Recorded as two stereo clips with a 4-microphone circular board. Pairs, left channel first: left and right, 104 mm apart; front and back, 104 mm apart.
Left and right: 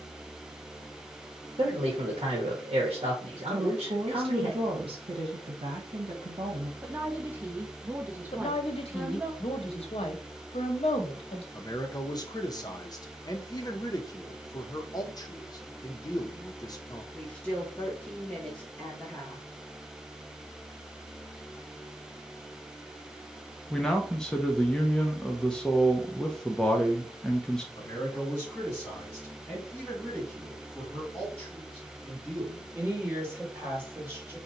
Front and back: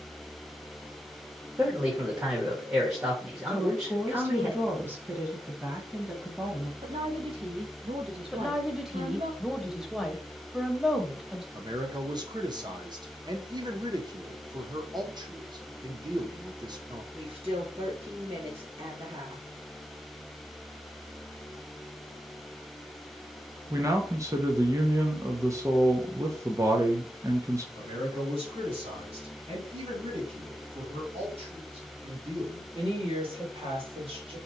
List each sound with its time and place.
1.6 s a man speaking: 120° right, 0.9 m
3.5 s a woman speaking: 110° right, 1.1 m
6.8 s a woman speaking: 160° right, 0.7 m
8.3 s a woman speaking: 95° left, 0.8 m
11.5 s a man speaking: 140° left, 0.6 m
17.1 s a woman speaking: 170° left, 1.3 m
23.7 s a man speaking: 165° left, 0.5 m
27.8 s a man speaking: 170° left, 1.7 m
32.7 s a woman speaking: 160° right, 1.6 m